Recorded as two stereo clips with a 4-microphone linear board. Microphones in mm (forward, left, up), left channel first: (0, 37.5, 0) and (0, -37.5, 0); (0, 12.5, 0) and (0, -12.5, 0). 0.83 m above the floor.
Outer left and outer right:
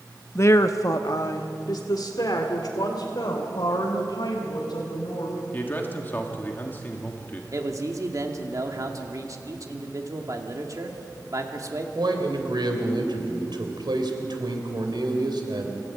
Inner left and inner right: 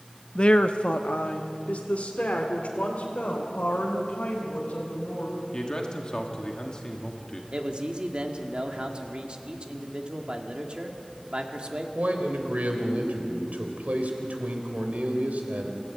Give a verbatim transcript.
There, thought I, is the stag which once fell far in the pine woods of the north. He addressed himself to the unseen multitude. It was easy then to know how to reach each individual by literature, by persuasion. Quite an agreeable interview took place between Cornelius and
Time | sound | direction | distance
0.3 | a woman speaking | 35° left (ahead or behind) | 0.7 m
5.5 | a man speaking | 25° left (ahead or behind) | 1.6 m
7.5 | a man speaking | 50° right (ahead or behind) | 2 m
11.9 | a man speaking | 80° right | 3.5 m